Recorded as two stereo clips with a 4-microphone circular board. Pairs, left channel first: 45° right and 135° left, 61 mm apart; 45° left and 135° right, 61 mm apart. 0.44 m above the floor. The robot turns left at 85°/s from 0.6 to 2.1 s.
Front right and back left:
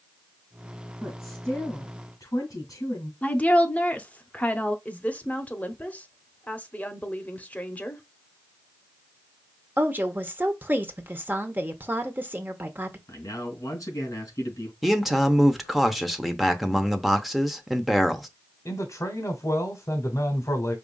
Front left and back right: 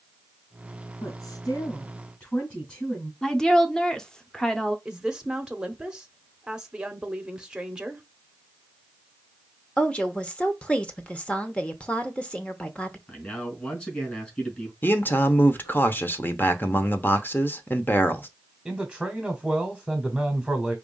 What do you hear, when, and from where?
1.0 s a woman speaking: 70° left, 2.5 m; by 3.1 s 20° right, 2.5 m
3.2 s a woman speaking: 20° right, 0.8 m
4.8 s a woman speaking: 70° right, 0.9 m
9.8 s a woman speaking: 105° left, 0.9 m
13.1 s a man speaking: 20° right, 3.5 m
14.8 s a man speaking: 50° left, 0.8 m
18.6 s a man speaking: 40° right, 1.3 m